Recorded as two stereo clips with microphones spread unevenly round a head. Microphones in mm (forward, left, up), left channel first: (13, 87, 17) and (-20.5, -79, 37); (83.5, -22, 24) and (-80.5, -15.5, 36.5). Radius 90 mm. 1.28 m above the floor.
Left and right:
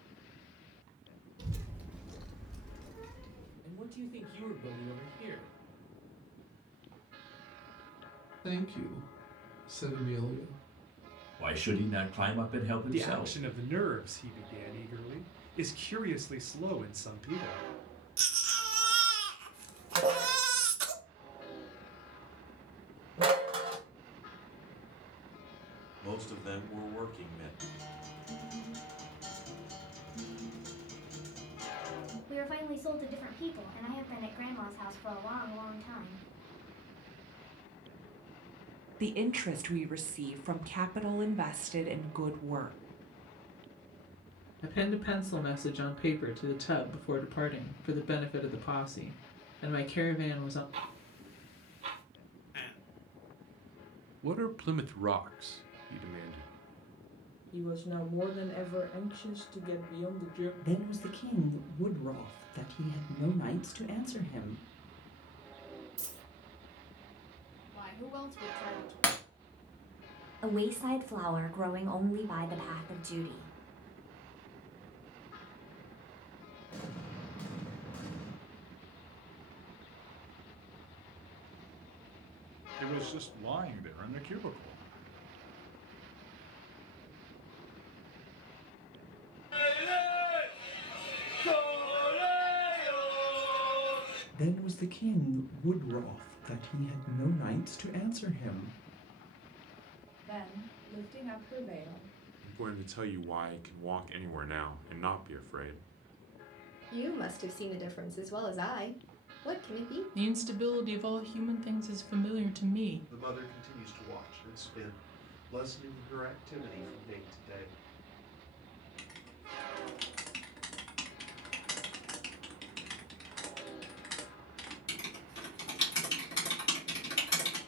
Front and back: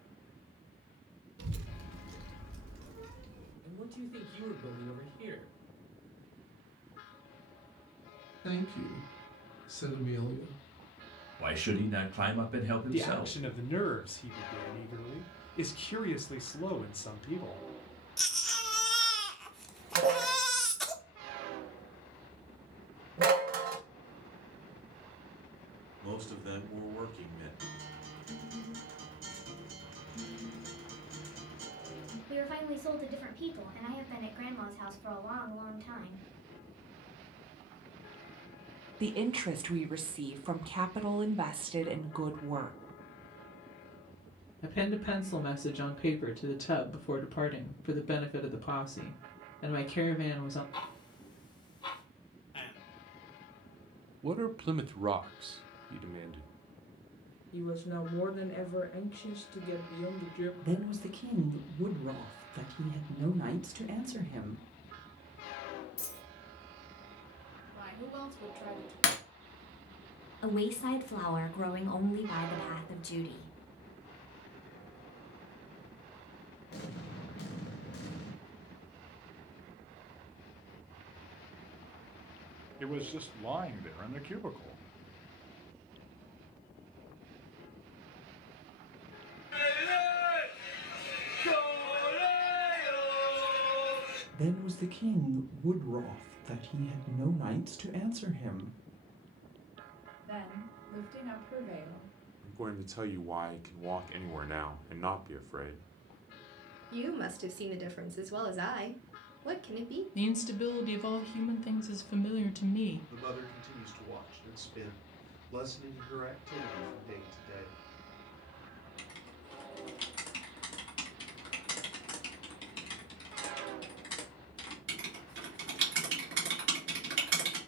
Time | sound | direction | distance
1.4 | a child speaking | 165° right | 0.6 m
3.6 | a man speaking | 175° right | 2 m
8.4 | a woman speaking | 15° left | 1.8 m
11.4 | a man speaking | 155° right | 1.4 m
12.9 | a man speaking | 60° right | 0.7 m
18.2 | a baby crying | 90° right | 0.7 m
19.9 | dishes clattering | 155° right | 0.7 m
26.0 | a man speaking | 165° left | 1.5 m
27.6 | a guitar | 165° left | 2.5 m
32.3 | a woman speaking | 155° left | 2.5 m
39.0 | a woman speaking | 130° right | 0.6 m
44.6 | a woman speaking | 45° left | 0.6 m
50.7 | ticking | 65° right | 0.6 m
52.5 | a man speaking | 55° left | 0.9 m
54.2 | a man speaking | 120° right | 0.5 m
57.5 | a woman speaking | 15° left | 1.4 m
60.6 | a woman speaking | 130° left | 0.9 m
66.0 | a dropped coin | 35° right | 2.0 m
67.7 | a woman speaking | 150° left | 1.7 m
69.0 | breaking glass | 5° right | 0.9 m
70.4 | a woman speaking | 25° right | 0.9 m
76.7 | an explosion | 5° right | 0.8 m
82.8 | a man speaking | 100° right | 0.6 m
89.5 | singing | 20° left | 0.6 m
94.3 | a woman speaking | 120° left | 0.8 m
100.2 | a woman speaking | 170° left | 1.8 m
102.4 | a man speaking | 110° right | 0.7 m
106.9 | a woman speaking | 150° left | 1.0 m
110.2 | a woman speaking | 50° right | 0.7 m
113.1 | a man speaking | 170° right | 1.7 m
119.0 | writing | 25° right | 0.7 m
124.9 | writing | 150° left | 2 m